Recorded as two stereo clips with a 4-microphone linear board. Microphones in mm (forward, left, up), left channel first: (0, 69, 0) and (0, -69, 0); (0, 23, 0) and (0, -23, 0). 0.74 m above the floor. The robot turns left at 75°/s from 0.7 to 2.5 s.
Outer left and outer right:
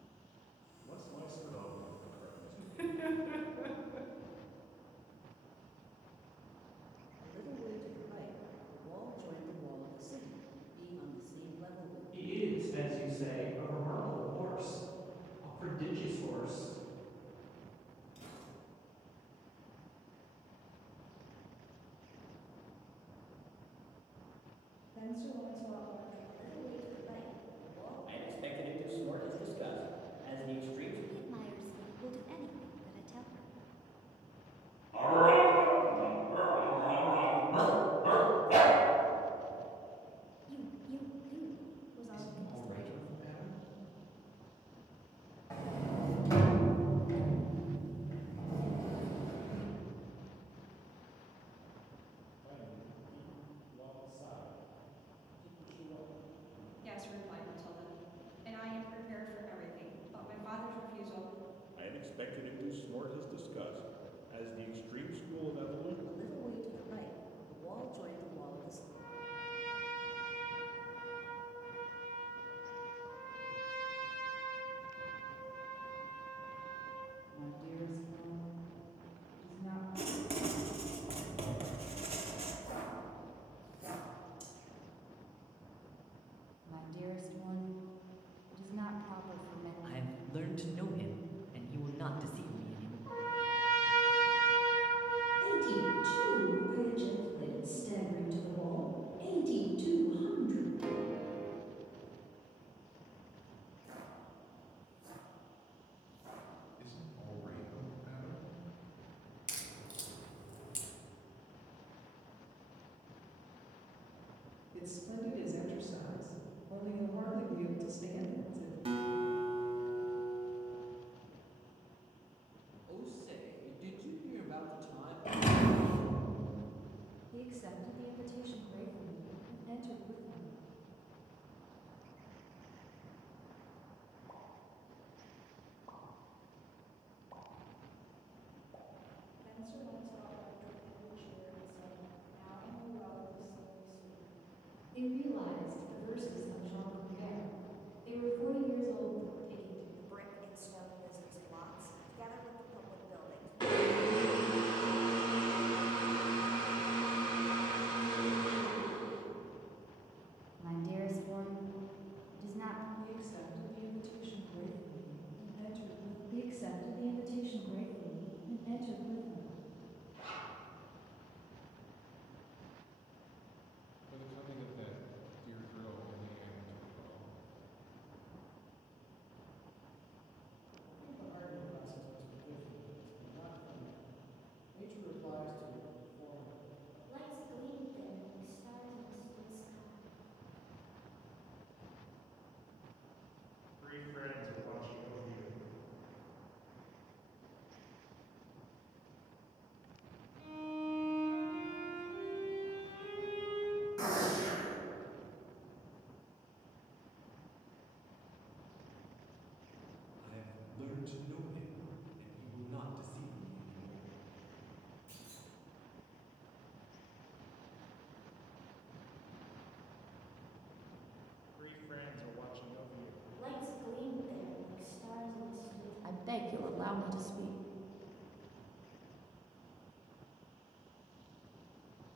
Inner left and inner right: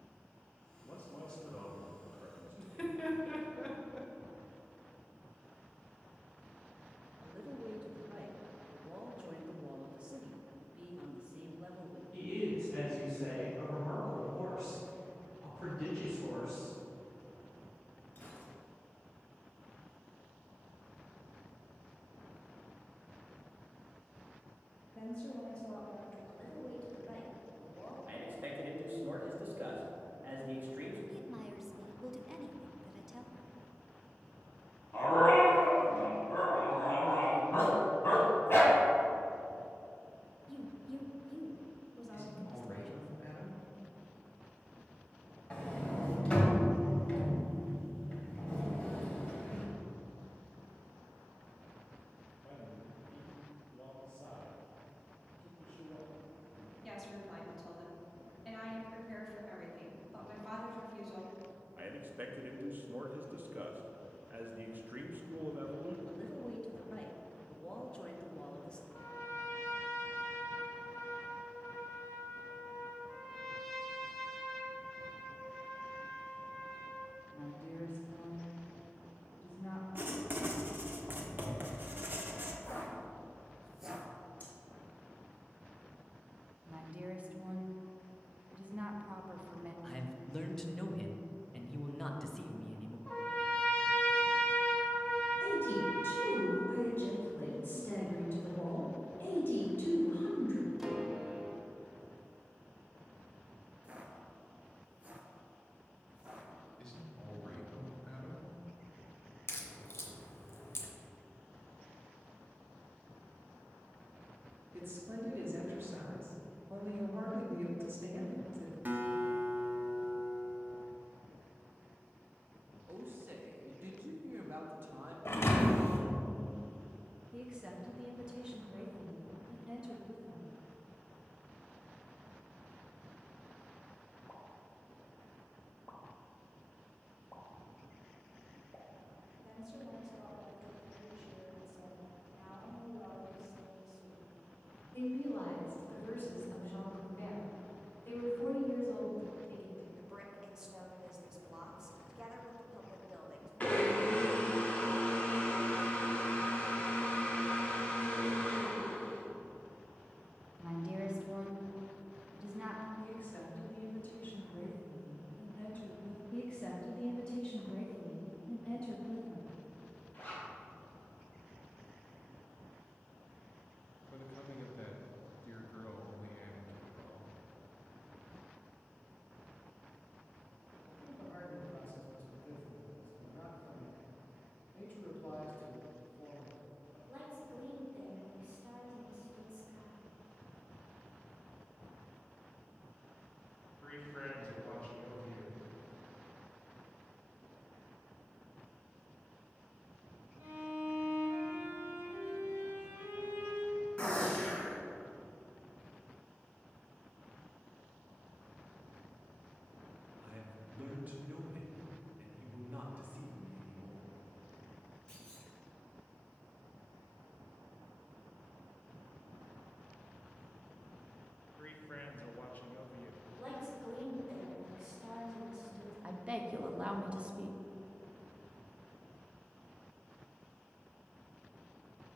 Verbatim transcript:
What's my spit off of A little way to the right, the wall joined the wall of the city, being on the same level with it. He is, as you say, a remarkable horse, a prodigious horse. Then Sir Lancelot walked a little way to the right, the wall. I expected it to snort his disgust, as the extreme. He admires me, will do anything that I tell her. You, you, you, was all I could describe. Yes, replied Matilda, and I am prepared for everything, but my father's refusal. I had expected him to snort his disgust, as the extreme school of Evelyn. A little way to the right, the wall joined the wall of the school. My dearest father, it is not. My dearest one, it is not proper for men. I have learned to know him, and he will not deceive me anymore. eighty-two rigid plates staggering to the wall. eighty-two hundred. Isn't all rainbow, madam? It's splendid as exercise, only you'll hardly be able to stand it. Oh, say, did you hear about the time? He accepted the invitation gratefully and entered with them. Then Sir Lancelot walked over to the chair and said, now I know well what is so He realized the verses of Jean Prouvaire. They were forty years old, completing the brick and stone business blocks, together with the public buildings. My dearest one, it is not. He accepted the invitation gratefully and entered with them. He accepted the invitation gratefully and entered with them. For the coming of that dear girl in the end of the world. The argument process was traditional, but not funny. Nature applies to the former. Lights gleamed there and we started in the sweet sky. Three friends are watching over you. Learn to know him, and he will not deceive me anymore. Three friends are watching over you. Lights gleamed there like stars in the street. I beg you'll allow me to speak.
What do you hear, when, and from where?
0.9 s a man speaking: 70° left, 0.8 m; by 3.1 s 50° right, 0.8 m
2.6 s laughter: 15° left (ahead or behind), 0.9 m
7.2 s a woman speaking: 25° right (ahead or behind), 0.6 m
12.1 s a woman speaking: 5° left (ahead or behind), 2.0 m
18.1 s a gunshot: 45° left (ahead or behind), 1.7 m
24.9 s a woman speaking: 25° left (ahead or behind), 0.9 m
26.3 s a woman speaking: 25° left (ahead or behind), 1.5 m
28.1 s a man speaking: 45° right (ahead or behind), 1.3 m
31.1 s a woman speaking: 5° right (ahead or behind), 0.5 m
34.9 s a dog barking: 55° left (ahead or behind), 2 m
40.5 s a woman speaking: 5° left (ahead or behind), 1.0 m
42.1 s a man speaking: 60° left (ahead or behind), 1.5 m
45.5 s a sliding door: 25° left (ahead or behind), 1.3 m
52.4 s a man speaking: 25° left (ahead or behind), 0.8 m
56.8 s a woman speaking: centre (ahead or behind), 1.7 m
61.8 s a man speaking: 40° right (ahead or behind), 0.7 m
66.1 s a woman speaking: 20° left (ahead or behind), 0.7 m
68.9 s a trumpet: 75° left (ahead or behind), 1.4 m
73.0 s a trumpet: 10° left (ahead or behind), 1.0 m
77.3 s a woman speaking: 45° left (ahead or behind), 1.6 m
80.0 s writing: 45° right (ahead or behind), 0.8 m
82.6 s footsteps: 65° left (ahead or behind), 1.8 m; by 84.1 s 35° right (ahead or behind), 0.9 m
84.4 s breathing: 40° left (ahead or behind), 1.7 m
86.7 s a woman speaking: 30° right (ahead or behind), 0.6 m
89.8 s a man speaking: 10° left (ahead or behind), 0.6 m
93.1 s a trumpet: 25° left (ahead or behind), 0.9 m
95.4 s a woman speaking: 50° left (ahead or behind), 1.9 m
100.8 s a piano: 10° right (ahead or behind), 0.7 m
103.8 s footsteps: 30° right (ahead or behind), 0.8 m; by 106.5 s 20° right (ahead or behind), 1.3 m
106.8 s a man speaking: 15° left (ahead or behind), 1.4 m
109.5 s a crack: 65° left (ahead or behind), 0.8 m
114.7 s a woman speaking: 55° right (ahead or behind), 1.4 m
118.8 s a guitar: 40° right (ahead or behind), 0.6 m
122.9 s a woman speaking: 50° right (ahead or behind), 0.7 m
125.2 s a thud: 65° left (ahead or behind), 0.9 m
127.3 s a woman speaking: 20° right (ahead or behind), 0.8 m
134.3 s a pop: 35° left (ahead or behind), 1.0 m
139.4 s a woman speaking: 10° right (ahead or behind), 1.7 m
144.9 s a woman speaking: 50° left (ahead or behind), 2 m
150.0 s a woman speaking: 15° right (ahead or behind), 0.8 m
153.6 s a blender: 30° left (ahead or behind), 1.0 m
160.6 s a woman speaking: 20° right (ahead or behind), 0.8 m
163.0 s a woman speaking: 35° left (ahead or behind), 1.6 m
166.3 s a woman speaking: 25° left (ahead or behind), 0.8 m
170.1 s a zipper: 40° left (ahead or behind), 1.6 m
174.1 s a man speaking: 45° left (ahead or behind), 0.7 m
180.9 s a man speaking: 40° left (ahead or behind), 1.9 m
187.1 s a woman speaking: 30° right (ahead or behind), 2 m
193.8 s a man speaking: 30° left (ahead or behind), 2.0 m
200.4 s a violin: 55° right (ahead or behind), 1.7 m
204.0 s a gunshot: 25° left (ahead or behind), 1.9 m
210.2 s a man speaking: 40° right (ahead or behind), 1.2 m
215.1 s a clunk: 15° left (ahead or behind), 2 m
221.6 s a man speaking: 40° left (ahead or behind), 0.6 m
223.4 s a woman speaking: 15° right (ahead or behind), 2 m
226.0 s a woman speaking: 25° right (ahead or behind), 0.6 m